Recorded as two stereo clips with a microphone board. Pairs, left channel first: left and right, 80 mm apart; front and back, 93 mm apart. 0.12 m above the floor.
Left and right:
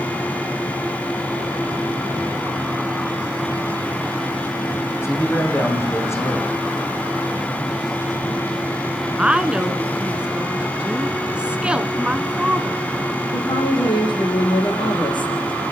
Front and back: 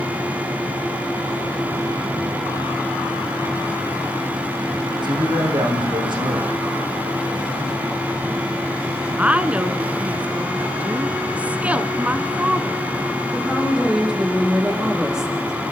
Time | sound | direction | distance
5.0 | a man speaking | 145° left | 7.5 m
9.2 | a woman speaking | 140° right | 1.1 m
13.3 | a woman speaking | 95° left | 6.5 m